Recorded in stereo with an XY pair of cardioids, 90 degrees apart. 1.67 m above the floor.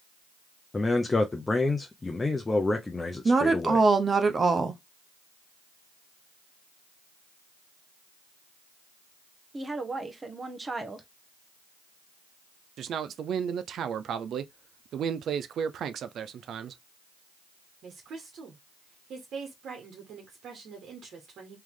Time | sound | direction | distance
0.7 | a man speaking | 25° left | 0.8 m
3.2 | a woman speaking | 35° right | 0.8 m
9.5 | a woman speaking | 25° right | 1.2 m
12.8 | a man speaking | 65° right | 0.5 m
17.8 | a woman speaking | 65° right | 1.6 m